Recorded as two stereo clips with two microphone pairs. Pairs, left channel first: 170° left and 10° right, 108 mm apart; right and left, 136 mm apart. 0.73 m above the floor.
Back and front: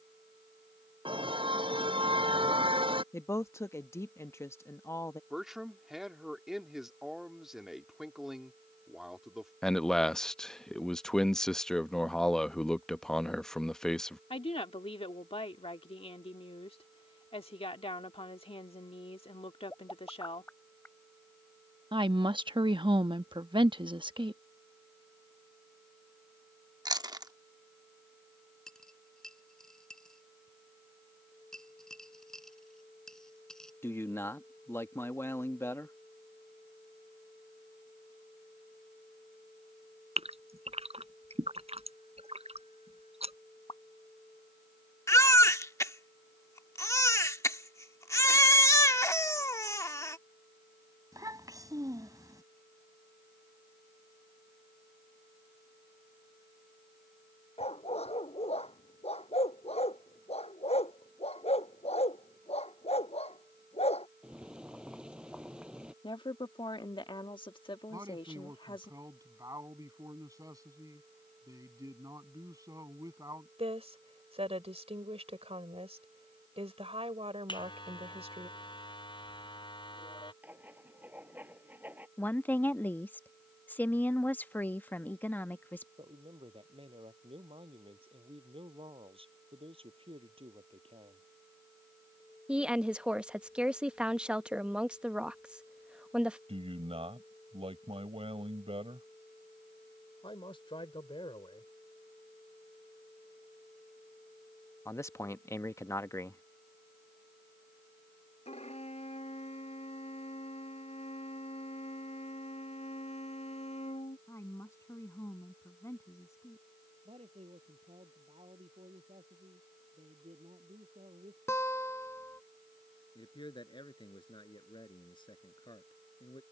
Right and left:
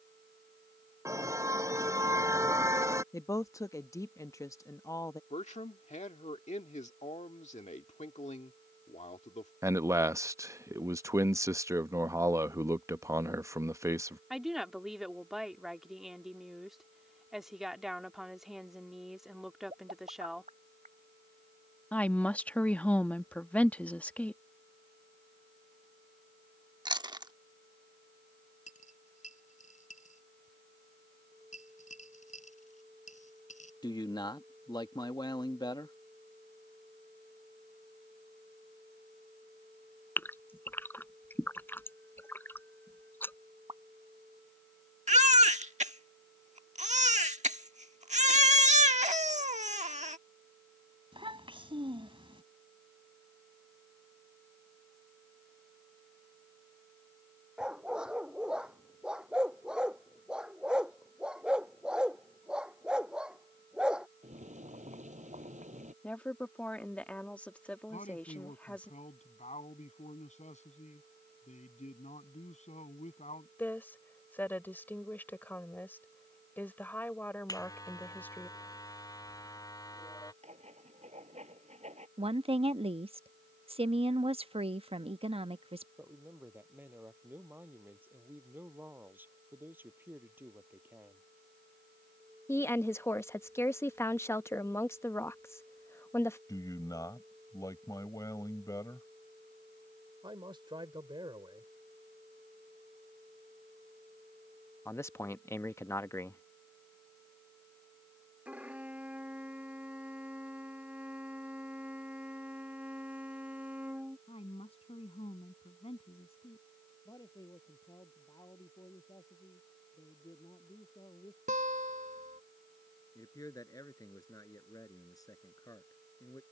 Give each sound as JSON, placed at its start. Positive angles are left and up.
{"t": 1.1, "sound": "a car horn", "azimuth_deg": 25}
{"t": 3.1, "sound": "a woman speaking", "azimuth_deg": -145}
{"t": 5.3, "sound": "a man speaking", "azimuth_deg": -95}
{"t": 9.6, "sound": "a man speaking", "azimuth_deg": 85}
{"t": 14.3, "sound": "a woman speaking", "azimuth_deg": 175}
{"t": 19.7, "sound": "a pop", "azimuth_deg": 95}
{"t": 21.9, "sound": "a woman speaking", "azimuth_deg": -10}
{"t": 26.9, "sound": "chewing", "azimuth_deg": 40}
{"t": 28.7, "sound": "a dropped coin", "azimuth_deg": -105}
{"t": 33.8, "sound": "a man speaking", "azimuth_deg": -135}
{"t": 40.2, "sound": "a gasp", "azimuth_deg": -15}
{"t": 43.7, "sound": "a pop", "azimuth_deg": 140}
{"t": 45.1, "sound": "a baby crying", "azimuth_deg": 110}
{"t": 51.1, "sound": "a child speaking", "azimuth_deg": 45}
{"t": 57.6, "sound": "a dog barking", "azimuth_deg": 175}
{"t": 64.2, "sound": "boiling", "azimuth_deg": 70}
{"t": 66.0, "sound": "a woman speaking", "azimuth_deg": -170}
{"t": 67.9, "sound": "a man speaking", "azimuth_deg": -65}
{"t": 73.6, "sound": "a woman speaking", "azimuth_deg": -15}
{"t": 77.5, "sound": "a buzzer", "azimuth_deg": -150}
{"t": 80.4, "sound": "writing", "azimuth_deg": 60}
{"t": 82.2, "sound": "a woman speaking", "azimuth_deg": 100}
{"t": 86.0, "sound": "a man speaking", "azimuth_deg": 15}
{"t": 92.5, "sound": "a woman speaking", "azimuth_deg": -65}
{"t": 96.5, "sound": "a man speaking", "azimuth_deg": -25}
{"t": 100.2, "sound": "a man speaking", "azimuth_deg": 140}
{"t": 104.8, "sound": "a man speaking", "azimuth_deg": -150}
{"t": 108.5, "sound": "a violin", "azimuth_deg": 170}
{"t": 114.3, "sound": "a woman speaking", "azimuth_deg": -130}
{"t": 117.0, "sound": "a man speaking", "azimuth_deg": -30}
{"t": 121.5, "sound": "a guitar", "azimuth_deg": 105}
{"t": 123.2, "sound": "a man speaking", "azimuth_deg": -150}